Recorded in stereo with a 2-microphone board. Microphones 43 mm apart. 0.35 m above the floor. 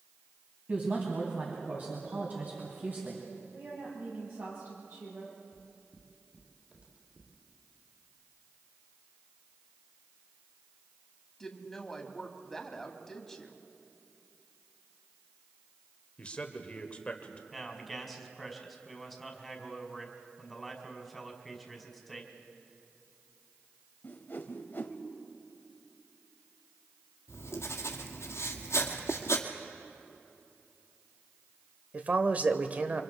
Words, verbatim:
He was much mortified, of course, and apologized profusely. We are not needing sauce to Ichiro. Didn't know I'd worked that out, did you? He said that he expected. Now, the gas is precious. We must not haggle over it when the life of a fellow creature is at stake. It follows that we cannot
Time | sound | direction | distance
0.7 | a woman speaking | 40° right (ahead or behind) | 3 m
3.5 | a woman speaking | 60° right (ahead or behind) | 9.5 m
5.5 | footsteps | 30° right (ahead or behind) | 5.5 m
11.4 | a woman speaking | 5° left (ahead or behind) | 1.9 m
16.2 | a man speaking | 25° left (ahead or behind) | 1.4 m
17.5 | a man speaking | centre (ahead or behind) | 2.5 m
24.0 | a whoosh | 45° left (ahead or behind) | 1.2 m
27.3 | writing | 80° left | 1.8 m
31.9 | a man speaking | 35° right (ahead or behind) | 1.0 m